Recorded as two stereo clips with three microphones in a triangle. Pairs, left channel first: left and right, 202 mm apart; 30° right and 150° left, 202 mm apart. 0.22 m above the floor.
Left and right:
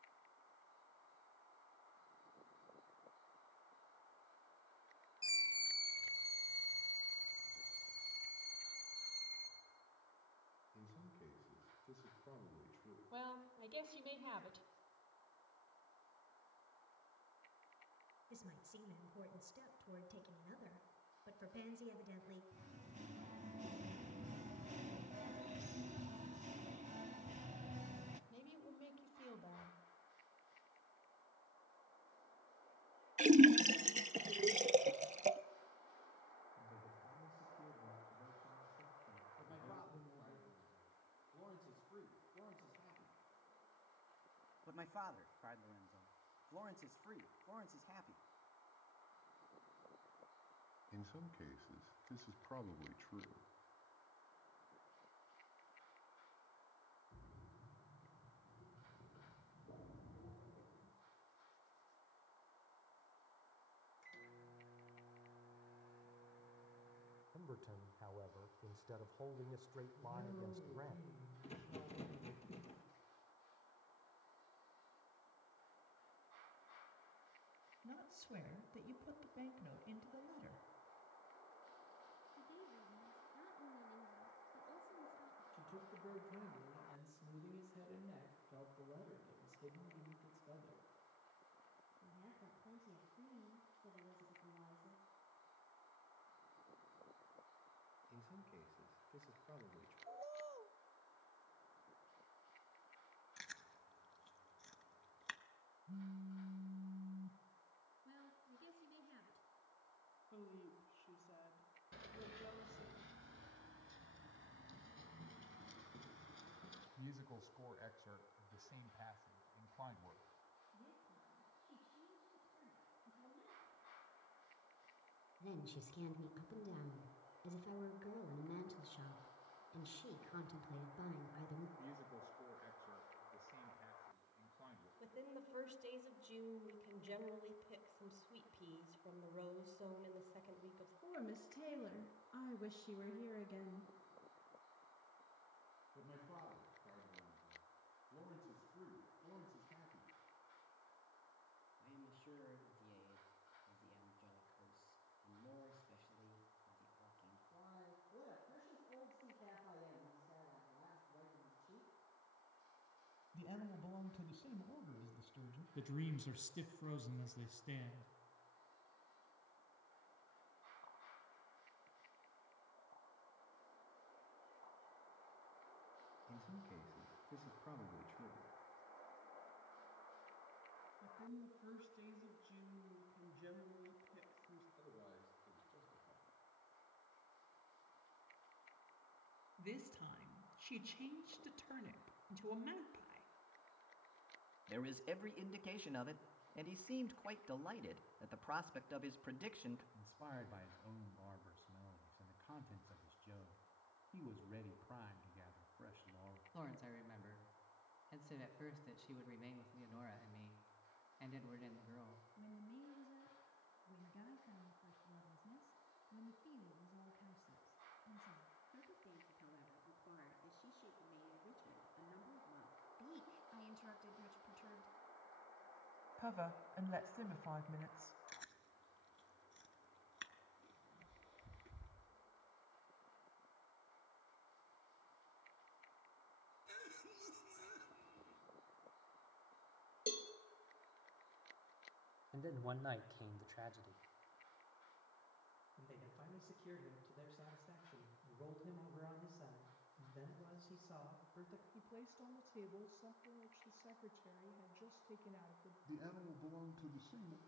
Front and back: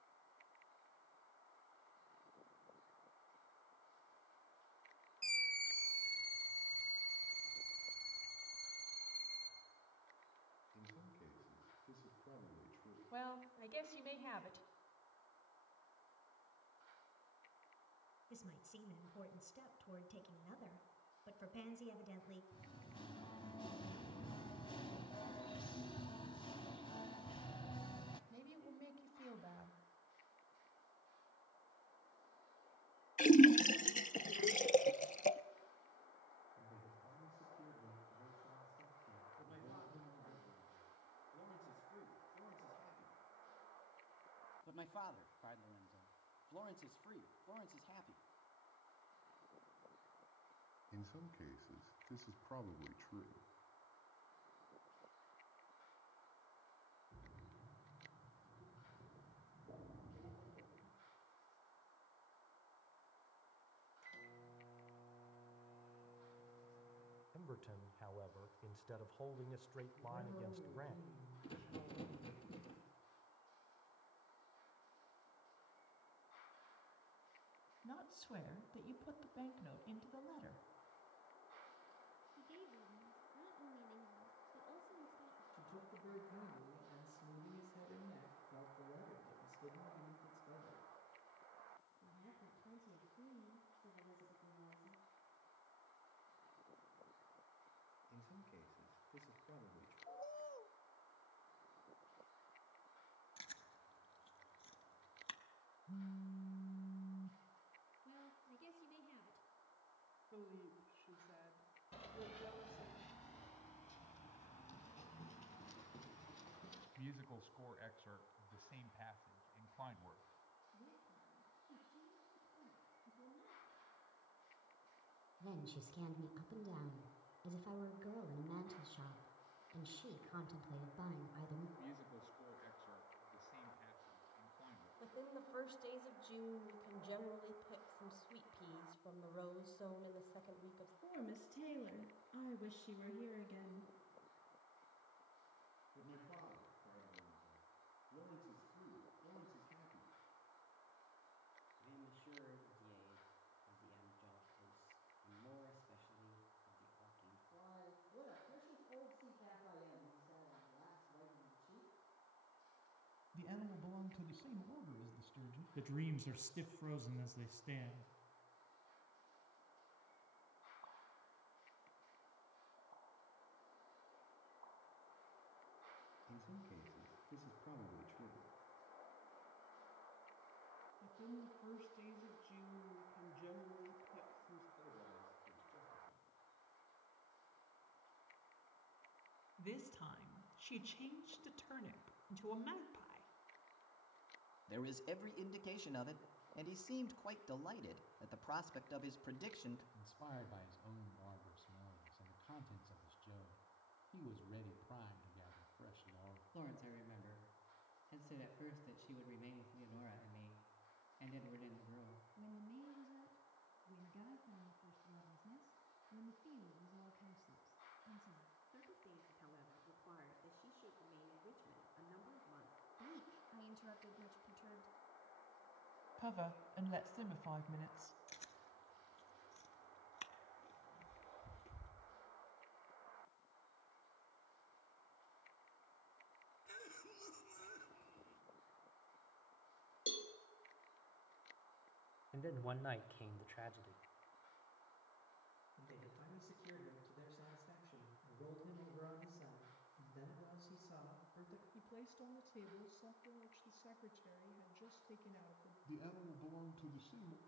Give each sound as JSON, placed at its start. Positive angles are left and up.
{"t": 5.2, "sound": "a scream", "azimuth_deg": -20, "distance_m": 1.9}
{"t": 10.7, "sound": "a man speaking", "azimuth_deg": 15, "distance_m": 5.5}
{"t": 13.1, "sound": "a woman speaking", "azimuth_deg": -90, "distance_m": 1.6}
{"t": 18.3, "sound": "a woman speaking", "azimuth_deg": -80, "distance_m": 2.5}
{"t": 22.5, "sound": "singing", "azimuth_deg": -80, "distance_m": 0.9}
{"t": 28.3, "sound": "a woman speaking", "azimuth_deg": 100, "distance_m": 1.7}
{"t": 33.2, "sound": "a splash", "azimuth_deg": -60, "distance_m": 0.5}
{"t": 36.6, "sound": "a man speaking", "azimuth_deg": 45, "distance_m": 5.0}
{"t": 39.4, "sound": "a man speaking", "azimuth_deg": 25, "distance_m": 8.0}
{"t": 44.7, "sound": "a man speaking", "azimuth_deg": -35, "distance_m": 1.0}
{"t": 50.9, "sound": "a man speaking", "azimuth_deg": 25, "distance_m": 1.0}
{"t": 57.1, "sound": "a splash", "azimuth_deg": 100, "distance_m": 7.0}
{"t": 64.0, "sound": "a microwave", "azimuth_deg": -85, "distance_m": 1.9}
{"t": 67.3, "sound": "a man speaking", "azimuth_deg": -115, "distance_m": 1.1}
{"t": 70.0, "sound": "a man speaking", "azimuth_deg": 35, "distance_m": 9.5}
{"t": 71.4, "sound": "a rattle", "azimuth_deg": 30, "distance_m": 2.0}
{"t": 77.8, "sound": "a woman speaking", "azimuth_deg": -90, "distance_m": 2.0}
{"t": 82.4, "sound": "a woman speaking", "azimuth_deg": 105, "distance_m": 3.5}
{"t": 85.5, "sound": "a man speaking", "azimuth_deg": 0, "distance_m": 7.0}
{"t": 92.0, "sound": "a woman speaking", "azimuth_deg": -5, "distance_m": 7.0}
{"t": 98.1, "sound": "a man speaking", "azimuth_deg": -5, "distance_m": 3.5}
{"t": 100.1, "sound": "a bird", "azimuth_deg": -45, "distance_m": 0.5}
{"t": 103.4, "sound": "chewing", "azimuth_deg": 5, "distance_m": 0.9}
{"t": 105.9, "sound": "a phone buzzing", "azimuth_deg": -95, "distance_m": 3.5}
{"t": 108.0, "sound": "a woman speaking", "azimuth_deg": -90, "distance_m": 4.0}
{"t": 110.3, "sound": "a woman speaking", "azimuth_deg": 75, "distance_m": 1.5}
{"t": 111.9, "sound": "running footsteps", "azimuth_deg": -90, "distance_m": 1.4}
{"t": 117.0, "sound": "a woman speaking", "azimuth_deg": -135, "distance_m": 1.2}
{"t": 120.7, "sound": "a woman speaking", "azimuth_deg": 0, "distance_m": 8.0}
{"t": 125.4, "sound": "a woman speaking", "azimuth_deg": 90, "distance_m": 2.5}
{"t": 131.8, "sound": "a woman speaking", "azimuth_deg": -10, "distance_m": 3.0}
{"t": 135.0, "sound": "a woman speaking", "azimuth_deg": -80, "distance_m": 1.9}
{"t": 141.0, "sound": "a woman speaking", "azimuth_deg": 20, "distance_m": 3.5}
{"t": 145.9, "sound": "a man speaking", "azimuth_deg": 15, "distance_m": 6.0}
{"t": 151.8, "sound": "a man speaking", "azimuth_deg": 50, "distance_m": 5.0}
{"t": 157.5, "sound": "a man speaking", "azimuth_deg": 35, "distance_m": 8.5}
{"t": 163.3, "sound": "a man speaking", "azimuth_deg": 115, "distance_m": 1.6}
{"t": 165.8, "sound": "a man speaking", "azimuth_deg": 120, "distance_m": 2.0}
{"t": 170.8, "sound": "a pop", "azimuth_deg": 95, "distance_m": 2.5}
{"t": 176.3, "sound": "a man speaking", "azimuth_deg": 5, "distance_m": 1.9}
{"t": 181.0, "sound": "a woman speaking", "azimuth_deg": -80, "distance_m": 4.5}
{"t": 184.8, "sound": "a man speaking", "azimuth_deg": 25, "distance_m": 7.5}
{"t": 189.6, "sound": "a woman speaking", "azimuth_deg": -75, "distance_m": 1.8}
{"t": 194.7, "sound": "a man speaking", "azimuth_deg": -20, "distance_m": 1.1}
{"t": 199.9, "sound": "a man speaking", "azimuth_deg": -25, "distance_m": 1.5}
{"t": 206.5, "sound": "a man speaking", "azimuth_deg": 0, "distance_m": 1.9}
{"t": 212.4, "sound": "a woman speaking", "azimuth_deg": 105, "distance_m": 2.0}
{"t": 218.7, "sound": "a woman speaking", "azimuth_deg": 75, "distance_m": 2.0}
{"t": 223.0, "sound": "a woman speaking", "azimuth_deg": -170, "distance_m": 1.4}
{"t": 226.2, "sound": "a woman speaking", "azimuth_deg": -155, "distance_m": 1.1}
{"t": 228.3, "sound": "chewing", "azimuth_deg": -85, "distance_m": 0.8}
{"t": 236.7, "sound": "a cough", "azimuth_deg": -70, "distance_m": 2.0}
{"t": 240.1, "sound": "a cowbell", "azimuth_deg": -45, "distance_m": 2.0}
{"t": 242.3, "sound": "a man speaking", "azimuth_deg": -90, "distance_m": 1.0}
{"t": 245.8, "sound": "a man speaking", "azimuth_deg": 5, "distance_m": 8.0}
{"t": 251.7, "sound": "a woman speaking", "azimuth_deg": -10, "distance_m": 3.5}
{"t": 255.8, "sound": "a man speaking", "azimuth_deg": -45, "distance_m": 1.5}